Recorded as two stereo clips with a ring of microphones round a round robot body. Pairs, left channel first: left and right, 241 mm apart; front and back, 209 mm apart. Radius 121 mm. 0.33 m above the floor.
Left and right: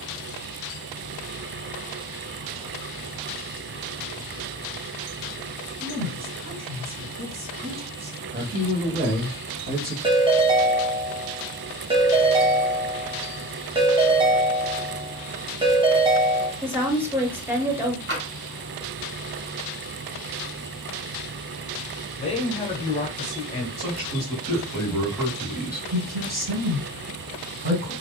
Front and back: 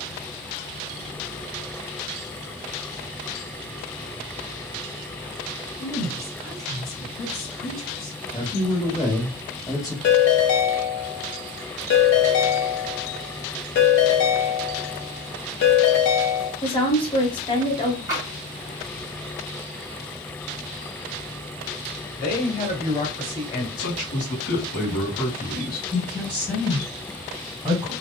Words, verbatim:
He went away. It's a His arms were extended over. They had a bureaucracy, and such was the fifth labor of Hercules. He kept saying, I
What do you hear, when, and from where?
5.8 s a woman speaking: 25° right, 2 m
8.3 s a man speaking: 65° right, 1.3 m
10.0 s a ringtone: 25° right, 1.0 m
16.6 s a woman speaking: 20° right, 0.9 m
18.1 s tapping: 110° right, 1.6 m
22.2 s a man speaking: 30° left, 1.4 m
23.8 s a man speaking: 15° right, 1.9 m
25.9 s a woman speaking: 110° right, 2.5 m